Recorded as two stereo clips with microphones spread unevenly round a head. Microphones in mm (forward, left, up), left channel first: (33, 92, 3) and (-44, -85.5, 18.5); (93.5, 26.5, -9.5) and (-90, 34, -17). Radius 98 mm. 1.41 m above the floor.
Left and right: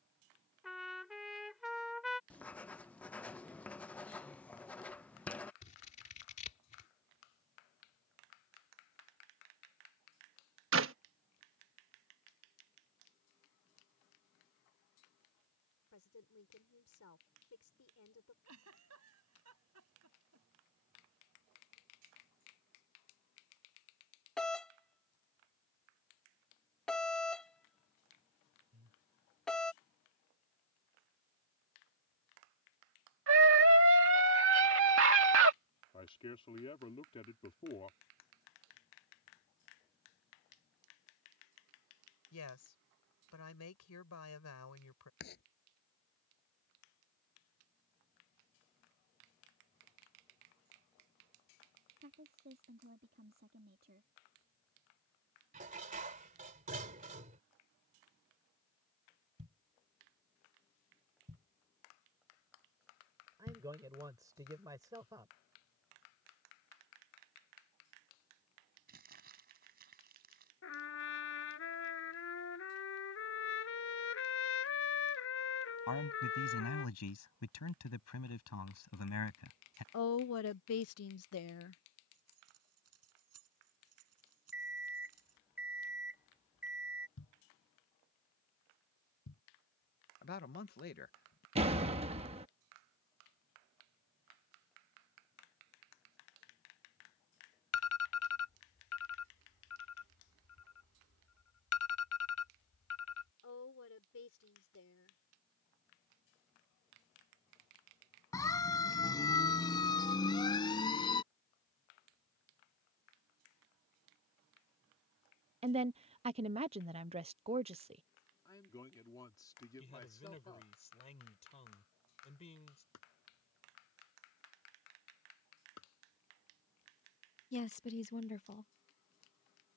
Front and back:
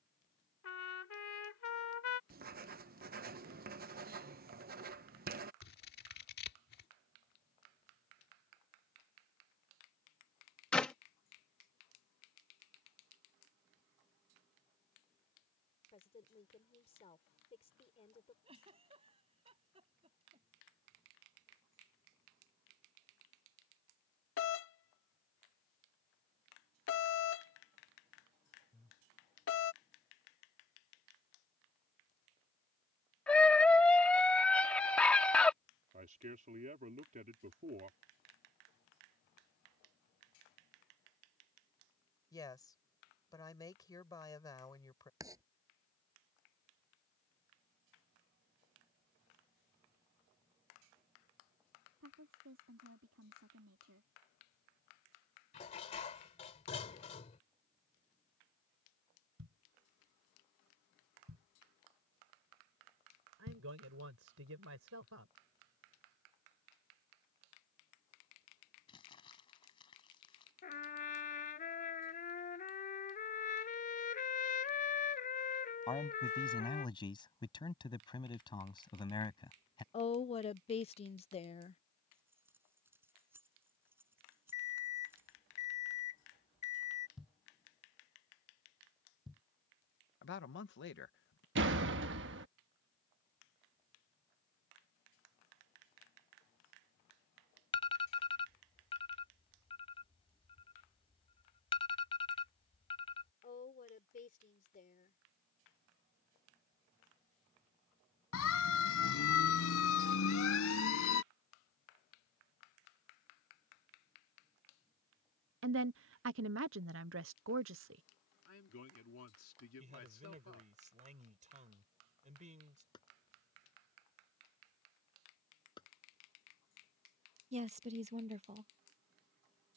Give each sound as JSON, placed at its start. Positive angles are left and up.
{"t": 0.6, "sound": "a trumpet", "azimuth_deg": -25}
{"t": 2.3, "sound": "writing", "azimuth_deg": 150}
{"t": 5.6, "sound": "scissors", "azimuth_deg": 10}
{"t": 10.7, "sound": "a clap", "azimuth_deg": -85}
{"t": 15.9, "sound": "a woman speaking", "azimuth_deg": 55}
{"t": 18.4, "sound": "a giggle", "azimuth_deg": -115}
{"t": 24.4, "sound": "a doorbell", "azimuth_deg": -15}
{"t": 28.7, "sound": "breathing", "azimuth_deg": -90}
{"t": 33.3, "sound": "a scream", "azimuth_deg": -85}
{"t": 35.9, "sound": "a man speaking", "azimuth_deg": 130}
{"t": 42.3, "sound": "a woman speaking", "azimuth_deg": 70}
{"t": 45.2, "sound": "writing", "azimuth_deg": 105}
{"t": 52.0, "sound": "a woman speaking", "azimuth_deg": -155}
{"t": 55.5, "sound": "dishes clattering", "azimuth_deg": -60}
{"t": 59.4, "sound": "a thud", "azimuth_deg": -165}
{"t": 63.4, "sound": "a man speaking", "azimuth_deg": 175}
{"t": 68.9, "sound": "crumpling", "azimuth_deg": -70}
{"t": 70.6, "sound": "a trumpet", "azimuth_deg": 40}
{"t": 75.9, "sound": "a man speaking", "azimuth_deg": 65}
{"t": 79.9, "sound": "a woman speaking", "azimuth_deg": 60}
{"t": 82.1, "sound": "keys jangling", "azimuth_deg": -105}
{"t": 84.5, "sound": "an alarm clock", "azimuth_deg": -40}
{"t": 87.2, "sound": "a thud", "azimuth_deg": 90}
{"t": 90.2, "sound": "a man speaking", "azimuth_deg": 20}
{"t": 91.5, "sound": "a door slam", "azimuth_deg": -170}
{"t": 97.7, "sound": "an alarm", "azimuth_deg": 60}
{"t": 103.4, "sound": "a woman speaking", "azimuth_deg": 45}
{"t": 108.3, "sound": "a siren", "azimuth_deg": -10}
{"t": 115.6, "sound": "a woman speaking", "azimuth_deg": -175}
{"t": 118.5, "sound": "a man speaking", "azimuth_deg": -10}
{"t": 119.8, "sound": "a man speaking", "azimuth_deg": 125}
{"t": 122.9, "sound": "chopping", "azimuth_deg": 65}
{"t": 127.5, "sound": "a woman speaking", "azimuth_deg": 125}